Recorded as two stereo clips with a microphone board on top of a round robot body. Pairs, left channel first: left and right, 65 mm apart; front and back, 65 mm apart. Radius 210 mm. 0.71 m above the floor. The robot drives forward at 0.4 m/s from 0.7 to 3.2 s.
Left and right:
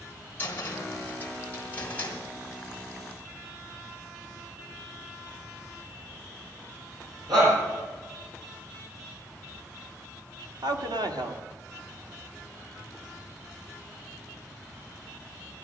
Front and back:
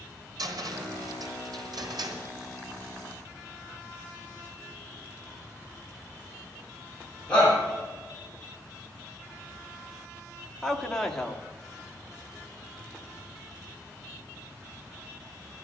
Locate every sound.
0.4 s a cupboard door: 150° left, 1.5 m; by 2.2 s 160° left, 2 m
7.3 s a shout: 75° right, 7.5 m
10.6 s a man speaking: 85° right, 1.8 m